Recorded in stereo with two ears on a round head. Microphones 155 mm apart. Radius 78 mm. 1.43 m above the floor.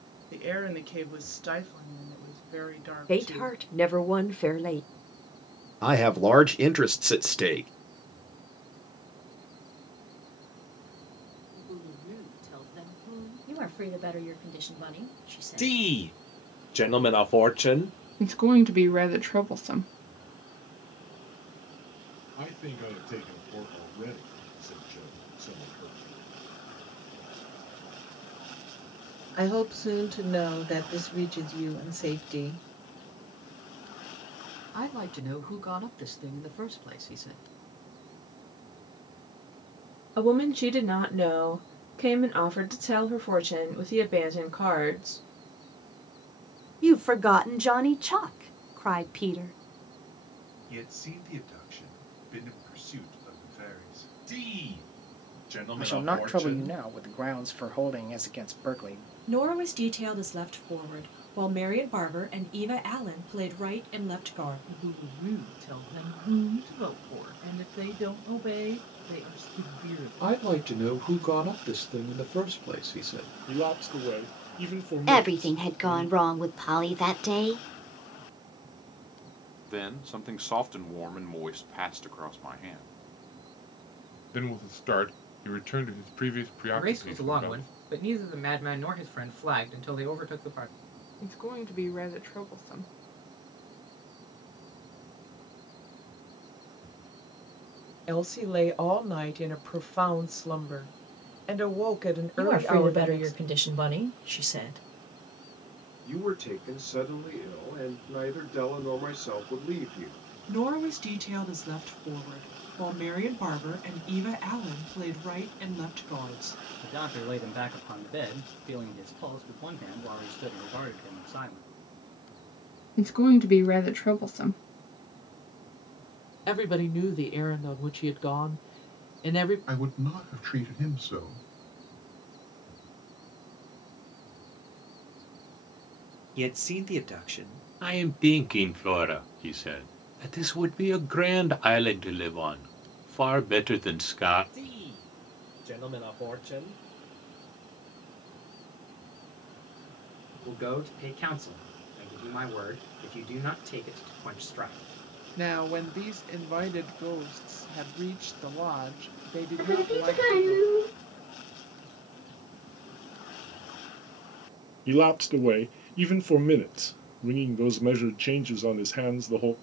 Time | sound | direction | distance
0.3 | a woman speaking | 70° right (ahead or behind) | 1.0 m
3.1 | a woman speaking | 5° left (ahead or behind) | 0.5 m
5.8 | a man speaking | 5° right (ahead or behind) | 0.6 m
11.6 | a woman speaking | 65° right (ahead or behind) | 1.6 m
13.5 | a woman speaking | 55° right (ahead or behind) | 1.2 m
15.6 | a man speaking | 35° left (ahead or behind) | 0.5 m
18.2 | a woman speaking | 40° right (ahead or behind) | 0.6 m
22.4 | a man speaking | 65° right (ahead or behind) | 1.5 m
29.3 | a woman speaking | 60° right (ahead or behind) | 2.0 m
34.7 | a woman speaking | 80° right | 1.5 m
40.2 | a woman speaking | 70° right (ahead or behind) | 1.1 m
46.8 | a woman speaking | 5° right (ahead or behind) | 0.6 m
50.7 | a man speaking | 75° right (ahead or behind) | 2 m
54.3 | a man speaking | 70° right (ahead or behind) | 2.5 m
55.8 | a man speaking | 5° right (ahead or behind) | 0.5 m
59.3 | a woman speaking | 40° right (ahead or behind) | 1.2 m
64.7 | a woman speaking | 70° right (ahead or behind) | 1.1 m
70.2 | a woman speaking | 55° right (ahead or behind) | 1.3 m
73.5 | a man speaking | 35° right (ahead or behind) | 1.1 m
75.1 | a woman speaking | centre (ahead or behind) | 0.6 m
79.7 | a man speaking | 5° right (ahead or behind) | 0.6 m
84.3 | a man speaking | 50° left (ahead or behind) | 0.5 m
86.7 | a man speaking | 80° right | 1.3 m
91.2 | a woman speaking | 10° left (ahead or behind) | 0.5 m
98.1 | a woman speaking | centre (ahead or behind) | 0.8 m
102.4 | a woman speaking | 45° right (ahead or behind) | 1.2 m
106.0 | a man speaking | 40° right (ahead or behind) | 1.5 m
110.5 | a woman speaking | 65° right (ahead or behind) | 2.5 m
116.8 | a man speaking | 60° right (ahead or behind) | 0.7 m
123.0 | a woman speaking | 55° left (ahead or behind) | 0.5 m
126.5 | a woman speaking | 30° left (ahead or behind) | 0.6 m
129.7 | a man speaking | 75° right (ahead or behind) | 2 m
136.4 | a man speaking | 40° right (ahead or behind) | 0.8 m
137.8 | a man speaking | 5° right (ahead or behind) | 0.6 m
144.5 | a man speaking | 80° right | 1.5 m
150.4 | a man speaking | 50° right (ahead or behind) | 1.5 m
155.4 | a woman speaking | 55° right (ahead or behind) | 0.5 m
159.6 | singing | 45° right (ahead or behind) | 1.5 m
164.9 | a man speaking | 45° right (ahead or behind) | 0.6 m